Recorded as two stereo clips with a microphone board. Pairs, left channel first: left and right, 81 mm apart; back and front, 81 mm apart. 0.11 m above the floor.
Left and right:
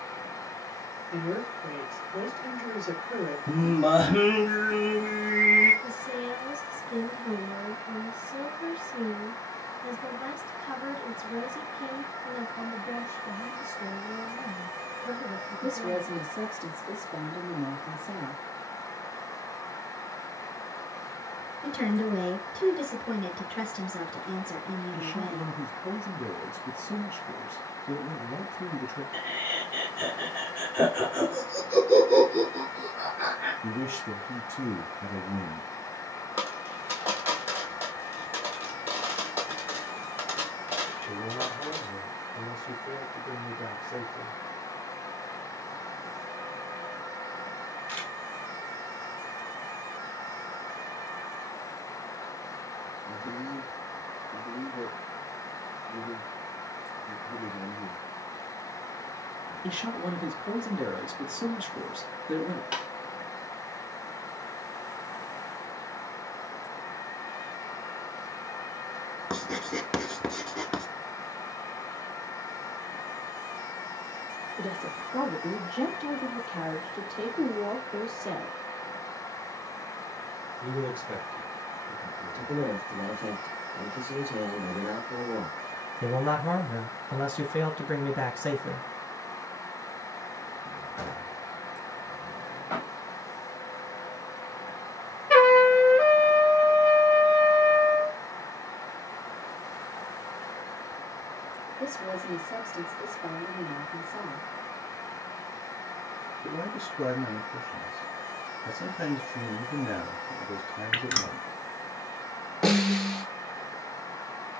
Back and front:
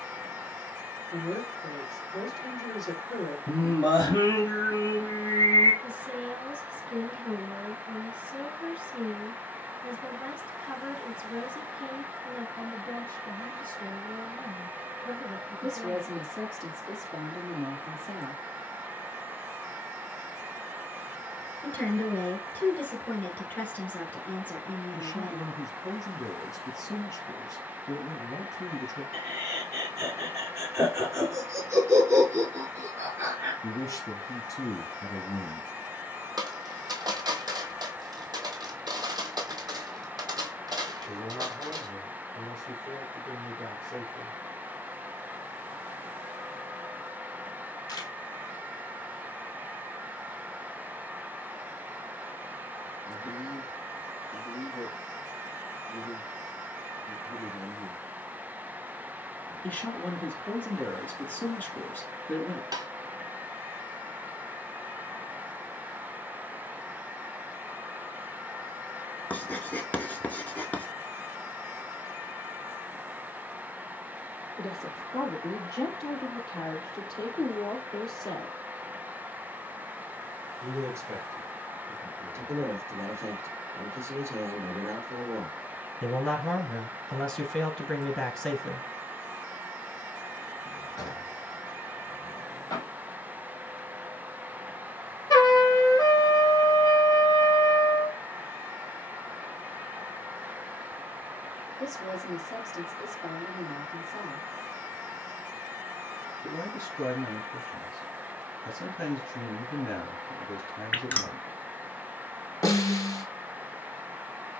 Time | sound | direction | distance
1.1 | a woman speaking | 165° right | 1.8 m
3.5 | singing | 175° left | 3 m
5.8 | a woman speaking | 45° right | 1.1 m
12.6 | a woman speaking | 135° left | 2 m
15.6 | a woman speaking | 75° right | 1.3 m
21.6 | a woman speaking | 145° left | 1.2 m
24.9 | a man speaking | 150° left | 3 m
29.1 | laughter | 40° right | 2 m
33.6 | a man speaking | 150° left | 3 m
36.4 | a dropped coin | 25° right | 1.2 m
41.1 | a man speaking | 160° left | 1.5 m
47.9 | a camera shutter | 160° left | 2.5 m
53.1 | a man speaking | 150° left | 2.5 m
59.6 | a man speaking | 145° right | 1.2 m
62.7 | tapping | 15° right | 0.8 m
69.3 | writing | 160° left | 0.7 m
74.6 | a woman speaking | straight behind | 2 m
80.6 | a man speaking | 30° right | 1.3 m
82.3 | a man speaking | 40° right | 1.6 m
86.0 | a man speaking | 115° left | 1.2 m
90.7 | a drawer | 150° left | 2.5 m
95.3 | a trumpet | 160° left | 1.0 m
101.8 | a woman speaking | 160° left | 2.5 m
106.4 | a man speaking | 155° left | 2 m
110.9 | dripping | 145° left | 0.7 m
112.6 | a snare drum | 170° left | 1.0 m